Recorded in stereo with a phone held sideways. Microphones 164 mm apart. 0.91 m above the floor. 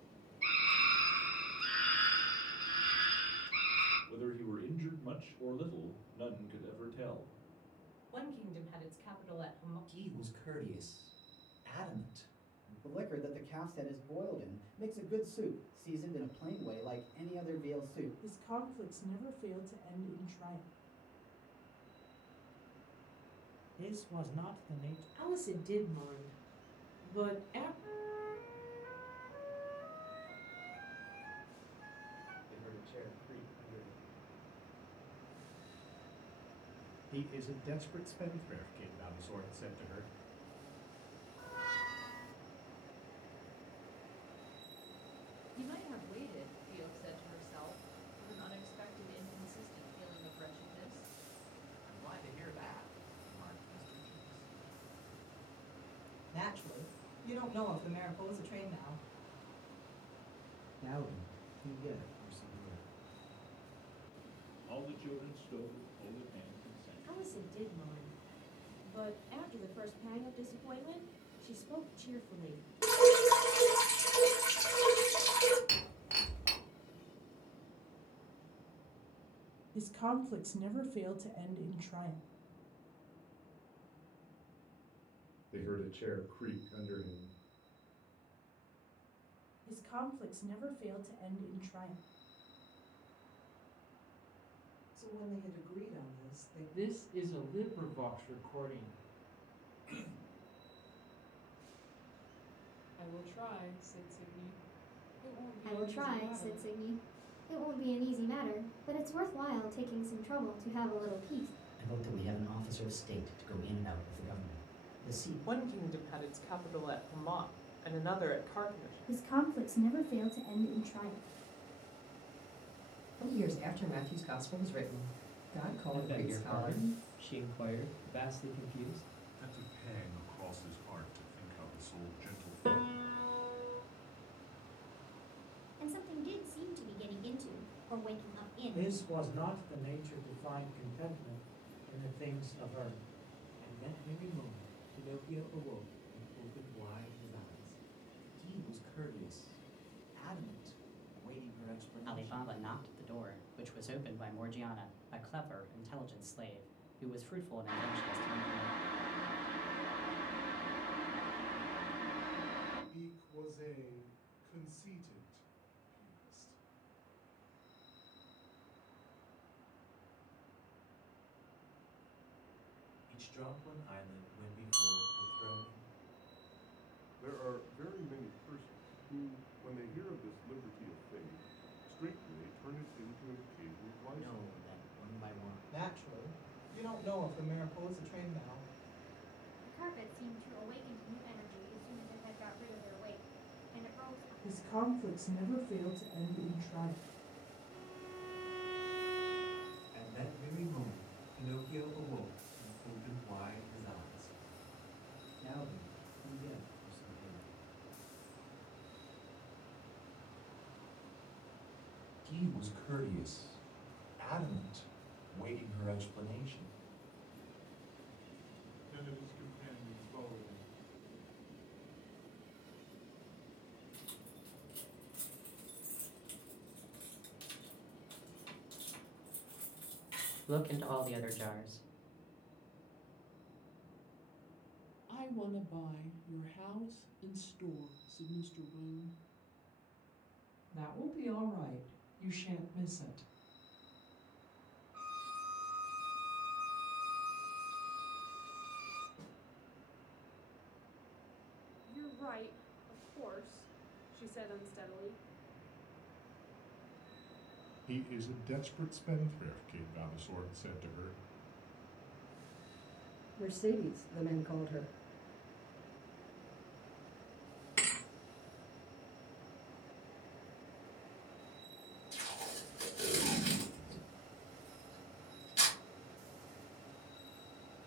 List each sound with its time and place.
0.4 s a scream: 45° right (ahead or behind), 0.7 m; by 4.0 s 40° left (ahead or behind), 1.6 m
4.1 s a man speaking: 30° left (ahead or behind), 1.9 m
8.1 s a woman speaking: 45° left (ahead or behind), 2 m
9.9 s a man speaking: 50° right (ahead or behind), 1.1 m
12.8 s a man speaking: 40° left (ahead or behind), 1.8 m
18.2 s a woman speaking: 30° left (ahead or behind), 1.3 m
23.8 s a man speaking: 40° right (ahead or behind), 0.6 m
25.1 s a woman speaking: 60° right (ahead or behind), 1.1 m
27.8 s a flute: 20° left (ahead or behind), 2.5 m
32.5 s a man speaking: 35° left (ahead or behind), 1.1 m
37.1 s a man speaking: 15° right (ahead or behind), 0.7 m
41.4 s a squeak: 20° left (ahead or behind), 0.6 m
45.5 s a woman speaking: 5° left (ahead or behind), 1.0 m
51.8 s a man speaking: centre (ahead or behind), 1.2 m
56.3 s a woman speaking: 45° left (ahead or behind), 1.3 m
60.8 s a man speaking: 30° right (ahead or behind), 0.6 m
64.7 s a man speaking: 25° left (ahead or behind), 0.7 m
67.0 s a woman speaking: 20° right (ahead or behind), 0.8 m
72.8 s dripping: 20° left (ahead or behind), 0.5 m
75.7 s breaking glass: 15° right (ahead or behind), 1.2 m
79.8 s a woman speaking: 35° right (ahead or behind), 0.6 m
85.5 s a man speaking: 50° left (ahead or behind), 0.8 m
89.7 s a woman speaking: 5° right (ahead or behind), 0.8 m
95.0 s a woman speaking: 50° left (ahead or behind), 1.4 m
96.7 s a man speaking: 55° right (ahead or behind), 1.2 m
99.9 s throat clearing: 30° left (ahead or behind), 2 m
103.0 s a woman speaking: 40° left (ahead or behind), 0.7 m
105.7 s a woman speaking: 20° left (ahead or behind), 0.8 m
111.8 s a man speaking: 20° right (ahead or behind), 1.2 m
115.5 s a woman speaking: 20° left (ahead or behind), 0.6 m
119.1 s a woman speaking: 20° left (ahead or behind), 0.5 m
123.2 s a man speaking: 15° right (ahead or behind), 0.9 m
125.9 s a man speaking: 45° left (ahead or behind), 0.5 m
129.4 s a man speaking: 15° right (ahead or behind), 0.9 m
132.7 s a piano: 60° right (ahead or behind), 0.8 m
135.8 s a woman speaking: 40° right (ahead or behind), 0.8 m
138.7 s a man speaking: 70° left (ahead or behind), 1.8 m
143.6 s a man speaking: 30° left (ahead or behind), 1.1 m
148.4 s a man speaking: 20° left (ahead or behind), 0.8 m
152.1 s a man speaking: centre (ahead or behind), 0.7 m
157.7 s boiling: 20° left (ahead or behind), 2 m
162.9 s a man speaking: 45° left (ahead or behind), 2.0 m
173.1 s a man speaking: 25° left (ahead or behind), 2 m
174.7 s a bell: 10° left (ahead or behind), 1.8 m
177.2 s a man speaking: 10° right (ahead or behind), 0.5 m
184.2 s a man speaking: 35° left (ahead or behind), 0.7 m
185.7 s a woman speaking: 35° left (ahead or behind), 2 m
189.7 s a woman speaking: 25° right (ahead or behind), 0.9 m
194.4 s a woman speaking: 25° left (ahead or behind), 0.9 m
197.7 s a violin: 30° left (ahead or behind), 2.5 m
199.9 s a man speaking: 20° left (ahead or behind), 2 m
205.4 s a man speaking: 20° left (ahead or behind), 1.6 m
212.2 s a man speaking: 35° left (ahead or behind), 2 m
218.9 s a man speaking: 10° right (ahead or behind), 0.8 m
223.9 s keys jangling: 25° left (ahead or behind), 1.4 m
230.5 s a man speaking: 10° right (ahead or behind), 0.5 m
235.1 s a woman speaking: 45° left (ahead or behind), 0.6 m
240.7 s a woman speaking: 25° left (ahead or behind), 2.5 m
244.9 s a violin: 10° right (ahead or behind), 0.8 m
249.2 s a snare drum: 25° left (ahead or behind), 1.9 m
251.9 s a woman speaking: 15° left (ahead or behind), 0.6 m
257.9 s a man speaking: 45° right (ahead or behind), 0.6 m
263.4 s a woman speaking: 10° left (ahead or behind), 0.7 m
267.8 s a thud: 15° left (ahead or behind), 0.7 m
272.1 s tape being pulled: 45° left (ahead or behind), 2.0 m